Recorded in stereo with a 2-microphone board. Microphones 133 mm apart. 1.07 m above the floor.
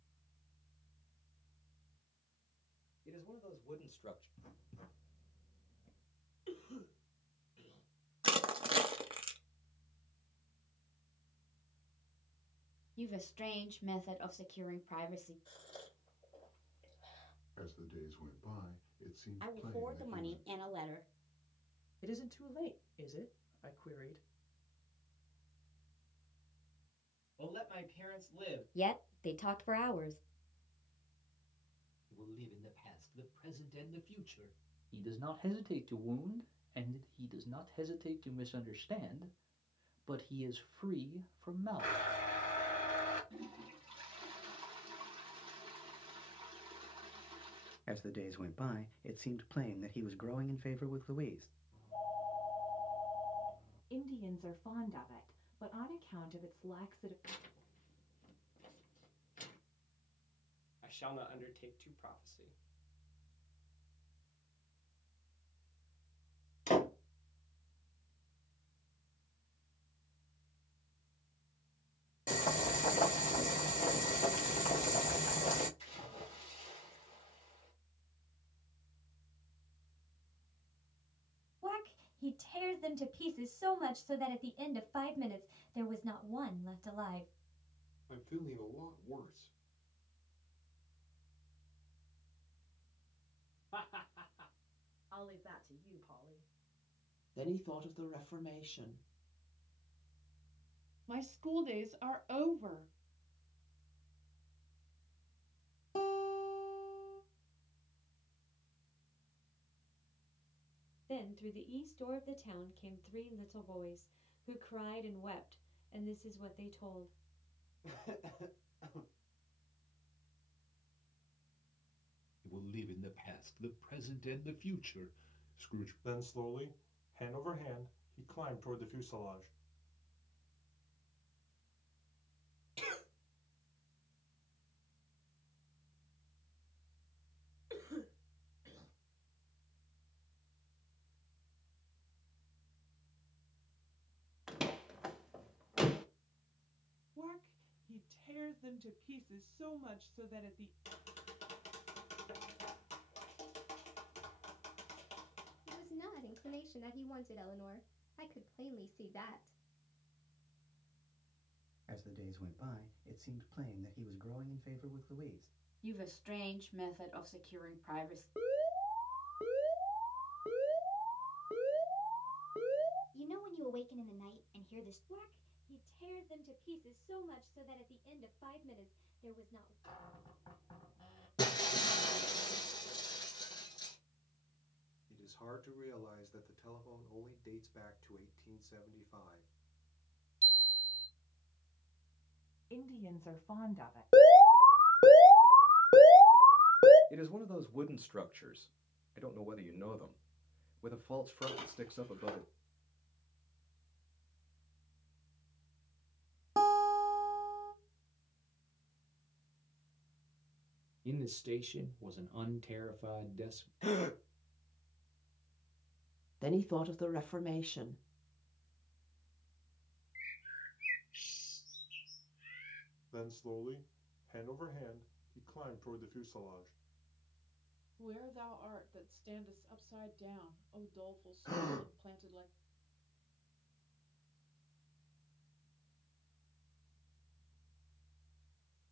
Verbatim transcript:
It is one of those wooden structures. You've a strange method of securing privacy. As the days went by, it seemed I will forward the money would... and a letter. It isn't too late, is it? I queried. Well, let my parents live. Yet, they talked for hours. He will live in the past, the present, and the future. He does not hesitate to wound, and he does not hesitate to misunderstand, but he is free from malice. As the days went by, it seemed plain that he was growing in favor with Louise. Indians are fond of it, but on account of its laxative... I shall not undertake to prophesy. He tears them to pieces so much so that at the end of five minutes there was not one left alive. I'm feeling a lot worse. I'll leave that to you, Polly. Then he thought of the Reformation. My school days are over. Then through the east door of the town came three little boys, who cried and wept, and this is what they told. He will live in the past, the present, and the future. Scrooge. Then slowly, hand over hand, he climbed toward the fuselage. He tears them to pieces so much so that at the... It was not inclination that he wanted, Eleanor. I could plainly see that. As the days went by, it seemed plain that he was growing in favor with Louise. You've a strange method of securing privacy. You know when you awaken in the night and hear this whack? He tears them to pieces so much so that at the end of five minutes there was not... It is hard to realize that the telephone only dates back to eighteen seventy-five. Indians are fond of it. It is one of those wooden structures. I don't know whether you know them. With a false front that sticks up above it. In the station was an unterrified des... Then he thought of the Reformation. Then slowly, hand over hand, he climbed toward the fuselage. Where thou art that standest upside down, O doleful soul planted like...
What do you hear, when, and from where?
3.0 s a man speaking: 70° left (ahead or behind), 1.8 m; by 4.3 s 35° left (ahead or behind), 0.6 m
4.4 s writing: 60° left (ahead or behind), 0.9 m
6.5 s a cough: 50° left (ahead or behind), 1.0 m
8.2 s crushing: 40° right (ahead or behind), 0.5 m
13.0 s a woman speaking: 60° left (ahead or behind), 0.9 m
15.4 s a gasp: 40° left (ahead or behind), 2.5 m
17.6 s a man speaking: 50° left (ahead or behind), 2.5 m
19.4 s a woman speaking: 45° right (ahead or behind), 1.0 m
22.0 s a woman speaking: 25° left (ahead or behind), 0.8 m
27.4 s a man speaking: 70° left (ahead or behind), 2.5 m
28.8 s a woman speaking: 70° left (ahead or behind), 0.5 m
32.1 s a man speaking: 55° left (ahead or behind), 1.4 m
34.9 s a man speaking: 35° right (ahead or behind), 0.7 m
41.8 s a blender: 85° left, 2 m
43.3 s a toilet flushing: 40° right (ahead or behind), 1.0 m
47.9 s a man speaking: 10° left (ahead or behind), 0.6 m
51.7 s a phone ringing: 55° left (ahead or behind), 1.3 m
53.9 s a woman speaking: 30° left (ahead or behind), 1.1 m
57.2 s tearing paper: 75° left (ahead or behind), 0.9 m
60.8 s a man speaking: 75° left (ahead or behind), 1.1 m
66.7 s a door slam: 65° left (ahead or behind), 0.9 m
72.3 s boiling: 75° left (ahead or behind), 1.2 m
75.8 s a splash: 45° left (ahead or behind), 2.5 m
81.6 s a woman speaking: 25° right (ahead or behind), 1.3 m
88.1 s a man speaking: 65° left (ahead or behind), 1.5 m
93.7 s laughter: 35° left (ahead or behind), 0.8 m
95.1 s a woman speaking: 25° right (ahead or behind), 0.9 m
97.4 s a woman speaking: 45° left (ahead or behind), 1.2 m
101.1 s a woman speaking: 60° right (ahead or behind), 0.6 m
106.0 s a guitar: 80° left, 1.5 m
111.1 s a woman speaking: 50° left (ahead or behind), 1.0 m
117.8 s laughter: 60° left (ahead or behind), 1.5 m
122.4 s a man speaking: 70° left (ahead or behind), 0.7 m
126.0 s a man speaking: 50° left (ahead or behind), 1.4 m
132.8 s a cough: 50° right (ahead or behind), 1.0 m
137.7 s a cough: 25° right (ahead or behind), 1.1 m
144.5 s a door slam: 5° right (ahead or behind), 0.6 m
147.2 s a woman speaking: 45° right (ahead or behind), 0.6 m
150.8 s tapping: 55° left (ahead or behind), 0.9 m
155.7 s a woman speaking: 20° left (ahead or behind), 0.7 m
161.9 s a man speaking: 30° right (ahead or behind), 1.2 m
165.8 s a woman speaking: 5° left (ahead or behind), 1.6 m
168.4 s an alarm: 15° right (ahead or behind), 0.7 m
173.1 s a woman speaking: 50° left (ahead or behind), 0.9 m
175.1 s a woman speaking: 50° left (ahead or behind), 1.6 m
179.8 s a cupboard door: 35° left (ahead or behind), 2.5 m
181.4 s breaking glass: 35° left (ahead or behind), 1.3 m
185.1 s a man speaking: 25° left (ahead or behind), 0.9 m
190.4 s a chime: 55° left (ahead or behind), 1.1 m
192.7 s a woman speaking: 20° left (ahead or behind), 0.7 m
194.1 s an alarm: 30° left (ahead or behind), 0.5 m
197.1 s a man speaking: 15° right (ahead or behind), 0.7 m
201.4 s dishes clattering: 45° right (ahead or behind), 1.4 m
206.6 s a guitar: 25° right (ahead or behind), 0.7 m
211.1 s a man speaking: 55° right (ahead or behind), 0.6 m
213.8 s a gasp: 55° left (ahead or behind), 0.5 m
216.4 s a woman speaking: 10° left (ahead or behind), 0.6 m
220.2 s a bird: 75° left (ahead or behind), 0.6 m
223.1 s a man speaking: 30° left (ahead or behind), 1.0 m
228.0 s a woman speaking: 45° right (ahead or behind), 0.8 m
231.4 s a gasp: 25° left (ahead or behind), 1.3 m